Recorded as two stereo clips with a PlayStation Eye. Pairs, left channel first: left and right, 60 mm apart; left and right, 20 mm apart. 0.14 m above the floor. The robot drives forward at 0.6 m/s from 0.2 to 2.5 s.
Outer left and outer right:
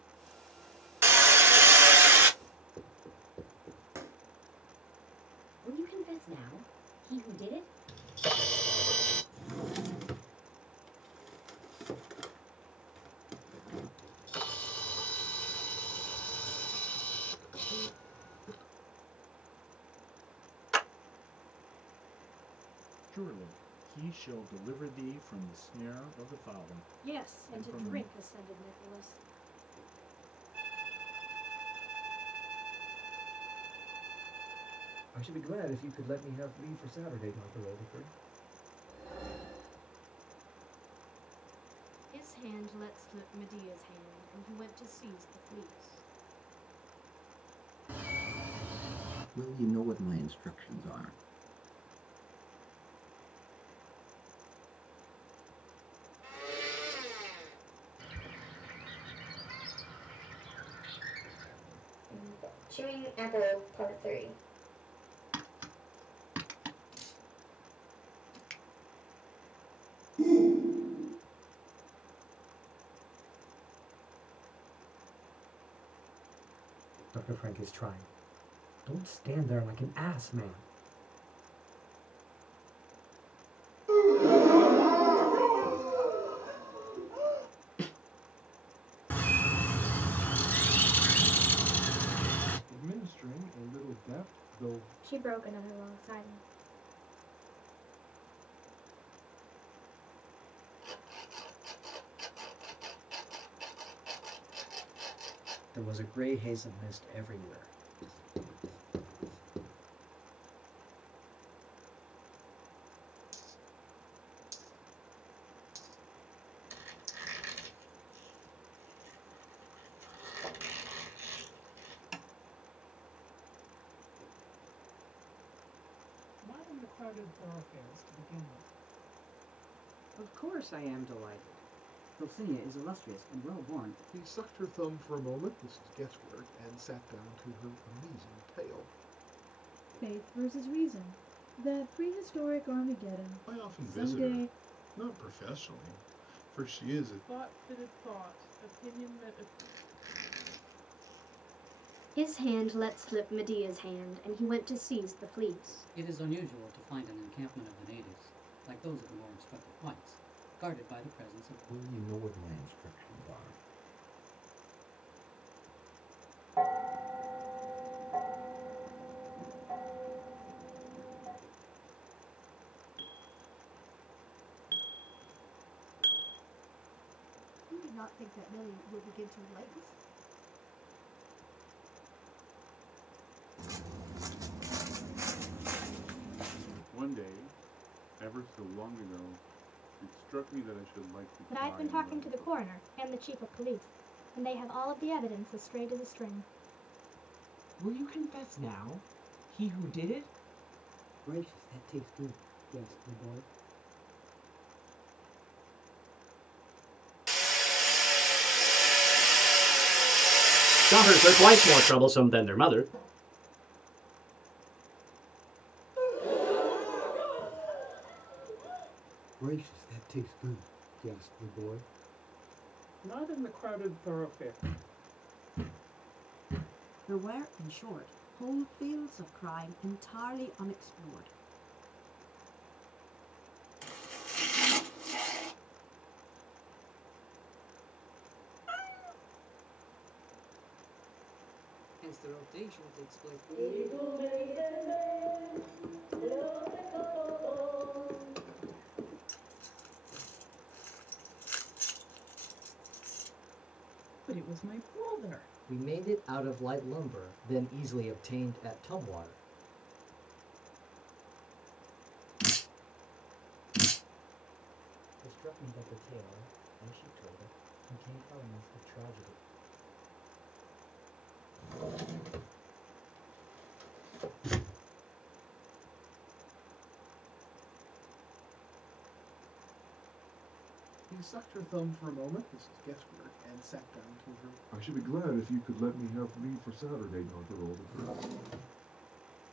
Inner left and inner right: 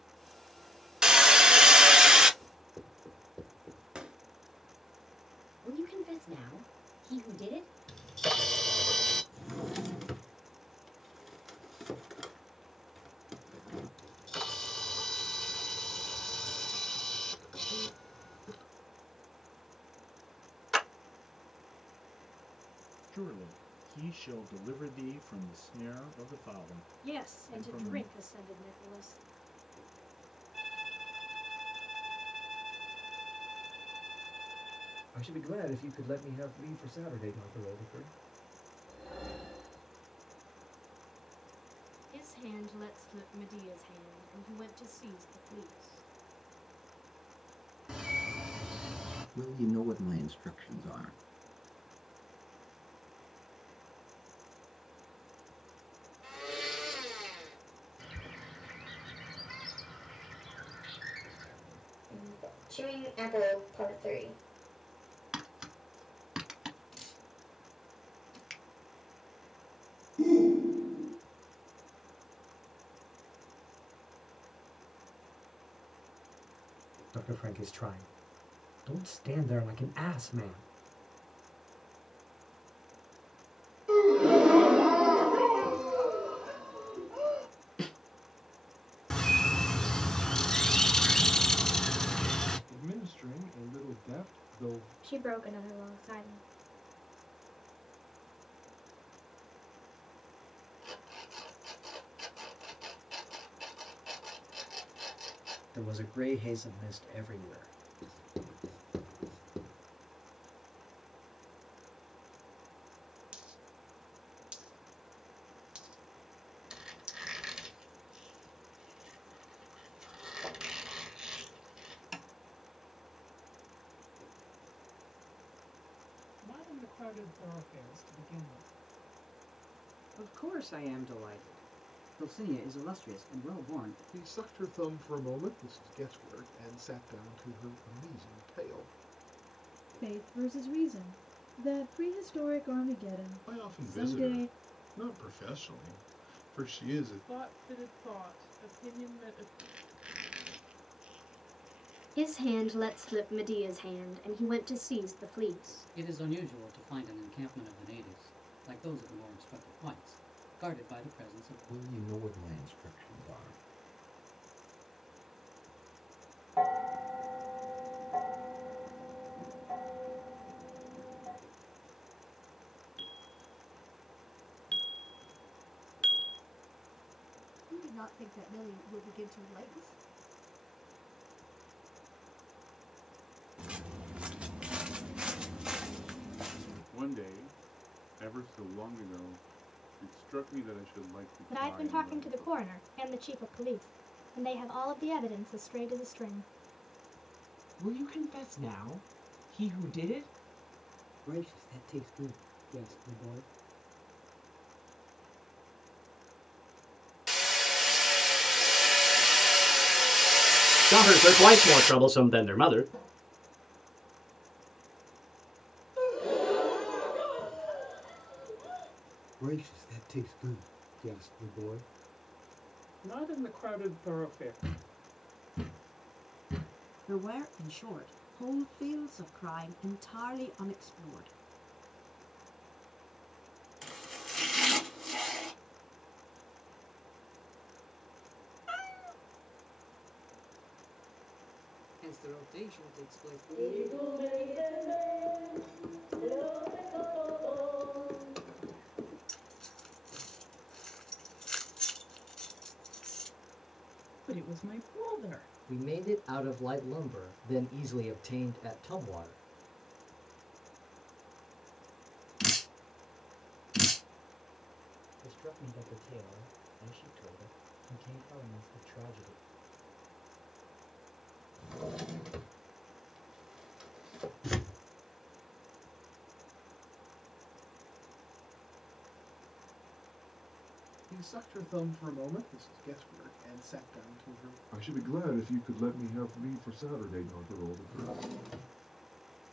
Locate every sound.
1.0 s hammering: 40° right (ahead or behind), 1.1 m; by 2.3 s 35° right (ahead or behind), 1.3 m
2.4 s writing: 10° right (ahead or behind), 2 m
4.0 s a gunshot: 50° right (ahead or behind), 0.9 m
5.6 s a woman speaking: 25° right (ahead or behind), 2.5 m
7.9 s a camera shutter: 15° left (ahead or behind), 0.8 m
9.3 s a drawer: 5° right (ahead or behind), 0.8 m
14.0 s a camera shutter: 25° left (ahead or behind), 0.7 m
20.7 s a clap: 5° left (ahead or behind), 1.4 m
23.1 s a man speaking: 10° left (ahead or behind), 1.7 m
27.0 s a woman speaking: 20° right (ahead or behind), 1.7 m
30.5 s a violin: 20° right (ahead or behind), 2.5 m
35.1 s a man speaking: 15° right (ahead or behind), 2.5 m
38.9 s a whoosh: 5° right (ahead or behind), 1.6 m
42.1 s a woman speaking: 10° left (ahead or behind), 1.0 m
47.9 s a bird: 25° right (ahead or behind), 1.4 m
49.4 s a man speaking: 15° left (ahead or behind), 1.7 m
56.2 s a blender: 20° right (ahead or behind), 2.5 m
58.0 s a bird: 5° left (ahead or behind), 2.0 m
62.1 s chewing: 25° left (ahead or behind), 0.8 m
65.3 s tapping: 30° right (ahead or behind), 1.3 m
66.9 s dripping: 5° left (ahead or behind), 1.8 m
68.5 s a finger snap: 10° left (ahead or behind), 1.2 m
70.2 s a shout: 5° left (ahead or behind), 1.8 m
77.1 s a man speaking: 30° right (ahead or behind), 1.8 m
83.9 s a gasp: 50° right (ahead or behind), 0.9 m
87.8 s a snare drum: 20° left (ahead or behind), 1.2 m
89.1 s a bird: 30° left (ahead or behind), 0.5 m
92.7 s a man speaking: 30° right (ahead or behind), 2 m
95.0 s a woman speaking: 35° right (ahead or behind), 1.5 m
100.8 s an alarm clock: 5° right (ahead or behind), 1.4 m
105.7 s a man speaking: 5° left (ahead or behind), 2 m
108.0 s writing: 10° right (ahead or behind), 0.7 m
113.3 s a dropped coin: 60° right (ahead or behind), 0.6 m
116.7 s a squeak: 35° right (ahead or behind), 1.7 m
122.1 s tapping: 5° right (ahead or behind), 0.5 m
126.4 s a woman speaking: 30° right (ahead or behind), 2.5 m
130.2 s a man speaking: 20° right (ahead or behind), 1.2 m
132.2 s a man speaking: 35° right (ahead or behind), 1.8 m
134.1 s a man speaking: 5° left (ahead or behind), 1.1 m
140.0 s a woman speaking: 15° left (ahead or behind), 2.0 m
143.5 s a man speaking: centre (ahead or behind), 1.4 m
147.3 s a woman speaking: 10° left (ahead or behind), 1.5 m
149.6 s a squeak: 75° right (ahead or behind), 0.5 m
152.2 s a woman speaking: 15° right (ahead or behind), 1.4 m
155.9 s a man speaking: 10° left (ahead or behind), 2 m
161.7 s a man speaking: 30° right (ahead or behind), 2 m
166.6 s a bell: 40° right (ahead or behind), 0.6 m
173.0 s a bell: 45° left (ahead or behind), 0.5 m
177.7 s a woman speaking: 25° left (ahead or behind), 1.2 m
183.6 s footsteps: 70° right (ahead or behind), 1.0 m; by 186.8 s 15° right (ahead or behind), 1.3 m
186.9 s a man speaking: 25° right (ahead or behind), 1.2 m
191.5 s a woman speaking: 20° left (ahead or behind), 1.1 m
197.8 s a woman speaking: 20° left (ahead or behind), 1.1 m
201.3 s a man speaking: 20° right (ahead or behind), 1.5 m
207.3 s hammering: centre (ahead or behind), 1.5 m
210.9 s a man speaking: 5° left (ahead or behind), 1.1 m
212.9 s a cupboard door: 10° left (ahead or behind), 2 m
216.0 s a gasp: 30° left (ahead or behind), 0.7 m
219.4 s a man speaking: 20° right (ahead or behind), 1.7 m
223.0 s a woman speaking: 20° right (ahead or behind), 2 m
224.6 s a thud: 35° right (ahead or behind), 0.6 m
227.1 s a woman speaking: 25° left (ahead or behind), 1.3 m
233.8 s chopping: 10° left (ahead or behind), 1.9 m
238.7 s a cat meowing: 35° left (ahead or behind), 0.8 m
242.0 s a man speaking: 5° right (ahead or behind), 1.1 m
243.5 s laughter: 20° right (ahead or behind), 2 m
249.3 s keys jangling: 30° left (ahead or behind), 0.8 m
254.3 s a woman speaking: 10° right (ahead or behind), 2.5 m
255.7 s a man speaking: centre (ahead or behind), 1.4 m
262.4 s dripping: 15° left (ahead or behind), 0.9 m
265.2 s a man speaking: 40° right (ahead or behind), 1.5 m
271.6 s a drawer: 25° right (ahead or behind), 1.8 m
274.4 s tearing paper: 10° left (ahead or behind), 0.8 m
281.1 s a man speaking: 10° right (ahead or behind), 1.8 m
284.7 s a man speaking: 15° right (ahead or behind), 1.3 m
287.9 s a drawer: centre (ahead or behind), 1.7 m